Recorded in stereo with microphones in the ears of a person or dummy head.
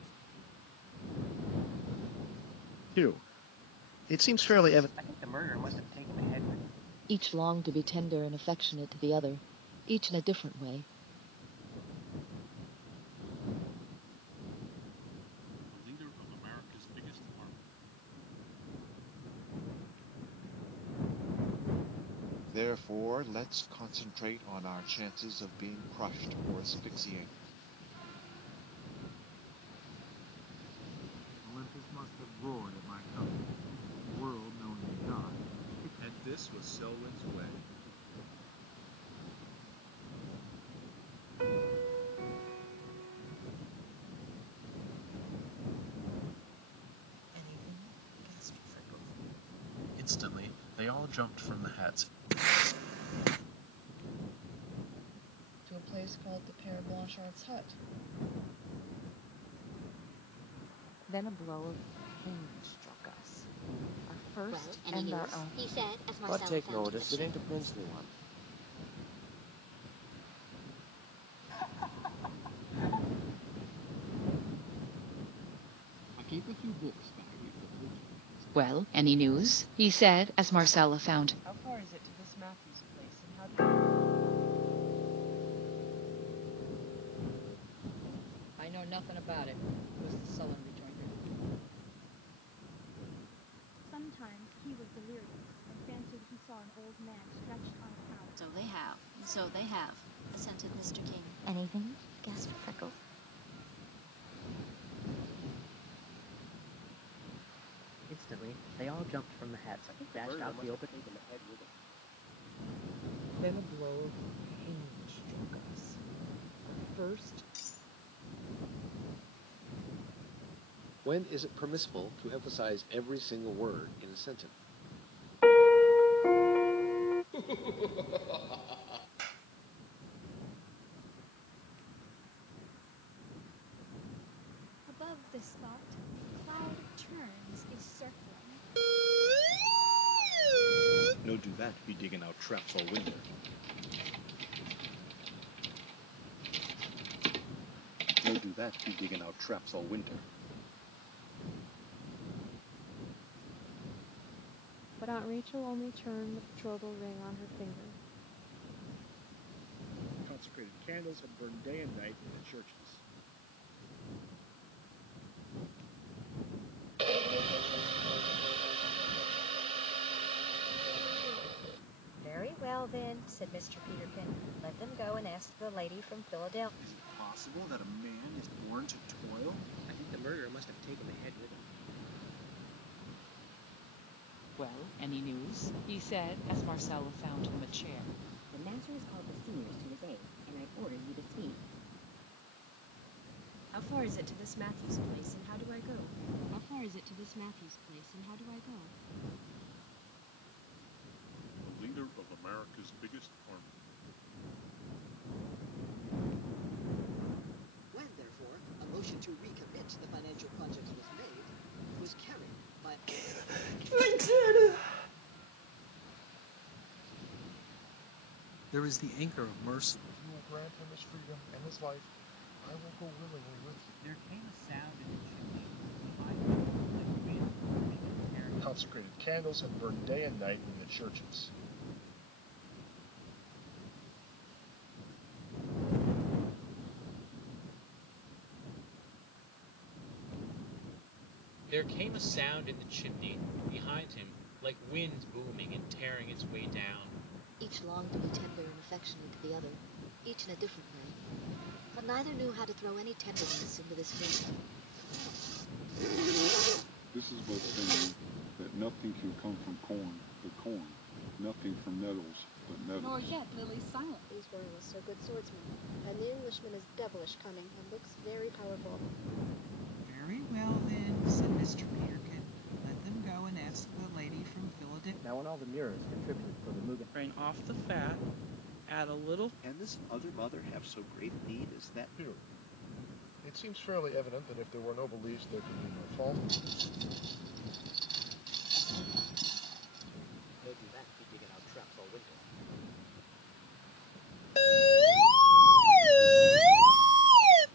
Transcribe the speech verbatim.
Two. It seems fairly evident. I think the murderer must have taken the head with him. Each longed to be tender and affectionate to the other, each in a different way. Leader of America's biggest army. Therefore, let's concentrate on our chances of being crushed or asphyxiated. Olympus must have roared at my coming. The world, knowing me not. And this was Selwyn's way. Anything? gasped Freckles. Instantly, they all jumped from the hats. To a place called the Père Blanchard's hut. Then a blow of pain struck us. Our first well, and our own. He said, as Marcel but take notice, it ain't a princely one. I keep a few books back here. Well, any news? He said, as Marcella found. How far is it to this Matthews place, and how do you... I know nothing about it, was the sullen rejoinder. Sometimes he was delirious and fancied he saw an old man stretched on a couch. So they have, so they have, assented Mister King. Anything? gasped Freckles. Instantly, they all jumped from the hats and dashed out the opening in the head with it. Then a blow of pain struck us. First... When is it permissible to emphasize every single word in a sentence? Above this spot, a cloud of terns is circling. No do that be digging out traps all winter. No do that be digging out traps all winter. But Aunt Rachel only turned the betrothal ring on her finger. Consecrated candles had burned day and night in the churches. Very well, then, said Mister Peterkin. Let them go and ask the lady from Philadelphia. Is it possible that a man is born to toil? I think the murderer must have taken the head with him. Well, any news? He said, as Marcella found him a chair. The master has called the seniors to his aid, and I've ordered you to speak. How far is it to this Matthews place, and how do I go? How far is it to this Matthews place, and how do I go? The leader of America's biggest army. When, therefore, a motion to recommit the financial project was made, it was carried by... There is the anchor of mercy. You will grant him his freedom and his life. I will go willingly with you. There came a sound in the chimney. Behind him, like wind, and consecrated candles had burned day and night in the churches. There came a sound in the chimney behind him, like wind booming and tearing its way down. Each longed to be tender and affectionate to the other, each in a different way. But neither knew how to throw any tenderness into this feeling. This is but saying that nothing can come from corn but corn, nothing from nettles but nettles. Nor yet Lily's silent. Leesburg was Sir Good Swordsman, and the Englishman is devilish cunning and looks very powerful. Very well, then, said Mister Peterkin. Let them go and ask the lady from Philadelphia. Now when all the mirrors contributed for the moving, drain off the fat, add a little... Can this other mother have so great a need as that? Here. It seems fairly evident that if there were no beliefs, there could be no fault. No do that, be digging out traps all winter.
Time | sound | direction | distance
3.0 | a man speaking | 75° left (ahead or behind) | ?
5.0 | a man speaking | 10° right (ahead or behind) | ?
7.1 | a woman speaking | 25° right (ahead or behind) | ?
15.7 | a man speaking | 80° right | ?
22.5 | a man speaking | 25° right (ahead or behind) | ?
31.4 | a man speaking | centre (ahead or behind) | ?
36.0 | a man speaking | 55° right (ahead or behind) | ?
41.4 | a piano | 80° right | ?
47.3 | a woman speaking | 70° right (ahead or behind) | ?
50.0 | a man speaking | 85° right | ?
52.3 | writing | 55° right (ahead or behind) | ?
55.7 | a woman speaking | 35° right (ahead or behind) | ?
61.1 | a woman speaking | 20° left (ahead or behind) | ?
64.5 | a woman speaking | 25° right (ahead or behind) | ?
66.3 | a man speaking | 15° right (ahead or behind) | ?
71.5 | laughter | 20° left (ahead or behind) | ?
76.2 | a man speaking | 40° right (ahead or behind) | ?
78.5 | a woman speaking | 40° right (ahead or behind) | ?
81.5 | a woman speaking | 15° right (ahead or behind) | ?
83.6 | a piano | 50° left (ahead or behind) | ?
88.6 | a woman speaking | 35° right (ahead or behind) | ?
93.9 | a woman speaking | 15° left (ahead or behind) | ?
98.4 | a woman speaking | 85° right | ?
101.5 | a woman speaking | 15° right (ahead or behind) | ?
108.1 | a man speaking | 5° right (ahead or behind) | ?
109.9 | a man speaking | 20° left (ahead or behind) | ?
113.4 | a woman speaking | 45° right (ahead or behind) | ?
117.5 | cutlery clinking | 75° left (ahead or behind) | ?
121.0 | a man speaking | 30° right (ahead or behind) | ?
125.4 | a piano | 10° left (ahead or behind) | ?
127.3 | laughter | 25° left (ahead or behind) | ?
129.2 | a clap | 55° right (ahead or behind) | ?
134.9 | a woman speaking | 30° right (ahead or behind) | ?
138.8 | a siren | 75° right (ahead or behind) | ?
141.2 | a man speaking | 50° left (ahead or behind) | ?
142.6 | typing on a keyboard | 35° right (ahead or behind) | ?
148.2 | a man speaking | 20° right (ahead or behind) | ?
155.0 | a woman speaking | 10° left (ahead or behind) | ?
160.2 | a man speaking | 30° right (ahead or behind) | ?
167.0 | a blender | 30° right (ahead or behind) | ?
172.2 | a woman speaking | 15° left (ahead or behind) | ?
176.8 | a man speaking | 85° right | ?
179.9 | a man speaking | 70° right (ahead or behind) | ?
184.6 | a woman speaking | 30° left (ahead or behind) | ?
188.5 | a woman speaking | 35° right (ahead or behind) | ?
193.7 | a woman speaking | 55° right (ahead or behind) | ?
196.5 | a woman speaking | 35° right (ahead or behind) | ?
201.7 | a man speaking | 85° left | ?
207.9 | a man speaking | 60° right (ahead or behind) | ?
213.1 | a sneeze | 40° right (ahead or behind) | ?
218.7 | a man speaking | 75° left (ahead or behind) | ?
220.1 | a man speaking | 25° left (ahead or behind) | ?
224.0 | a man speaking | 40° right (ahead or behind) | ?
228.6 | a man speaking | 25° right (ahead or behind) | ?
241.7 | a man speaking | 55° right (ahead or behind) | ?
247.6 | a woman speaking | 65° right (ahead or behind) | ?
253.4 | a zipper | 65° right (ahead or behind) | ?
257.1 | a man speaking | 10° right (ahead or behind) | ?
263.0 | a woman speaking | 20° right (ahead or behind) | ?
264.3 | a woman speaking | 25° left (ahead or behind) | ?
270.0 | a woman speaking | 45° right (ahead or behind) | ?
275.2 | a man speaking | 10° right (ahead or behind) | ?
277.1 | a woman speaking | 45° right (ahead or behind) | ?
279.6 | a man speaking | 40° left (ahead or behind) | ?
282.2 | a man speaking | 35° left (ahead or behind) | ?
286.5 | cutlery clinking | 25° right (ahead or behind) | ?
290.6 | a man speaking | 15° left (ahead or behind) | ?
294.6 | a siren | 35° left (ahead or behind) | ?